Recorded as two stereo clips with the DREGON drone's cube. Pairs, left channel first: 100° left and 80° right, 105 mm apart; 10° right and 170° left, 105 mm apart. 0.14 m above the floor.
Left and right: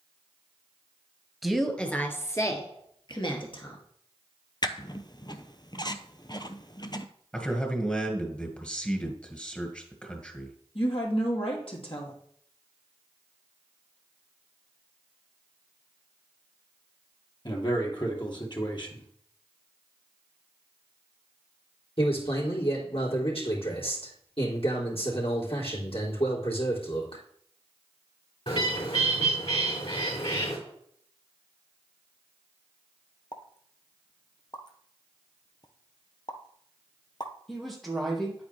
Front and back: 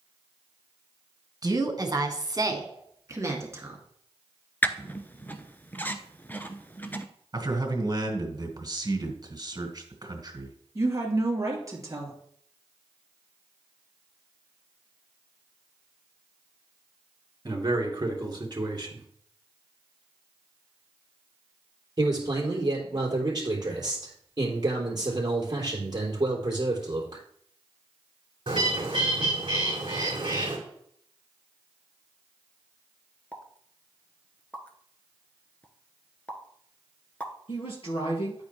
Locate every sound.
1.4 s a woman speaking: 165° right, 1.5 m; by 3.8 s 110° left, 2.5 m
4.6 s a squeak: 60° left, 0.7 m
7.3 s a man speaking: 170° left, 1.8 m
10.8 s a woman speaking: 115° left, 2.5 m
17.4 s a man speaking: 130° left, 2.5 m
22.0 s a man speaking: 120° left, 3.5 m
28.5 s a bird: 130° left, 3.5 m
33.3 s a pop: 65° left, 1.1 m
37.5 s a woman speaking: 15° left, 3.5 m